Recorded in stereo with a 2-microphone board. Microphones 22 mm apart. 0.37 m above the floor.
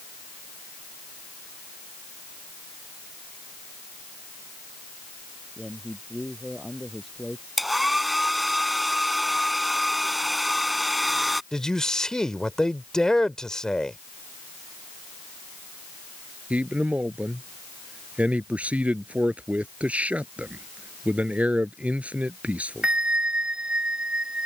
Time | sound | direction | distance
5.6 | a man speaking | 5° left (ahead or behind) | ?
7.6 | a hair dryer | 5° right (ahead or behind) | ?
11.5 | a man speaking | 30° left (ahead or behind) | ?
16.5 | a man speaking | 80° right | ?
22.8 | a bell | 40° right (ahead or behind) | ?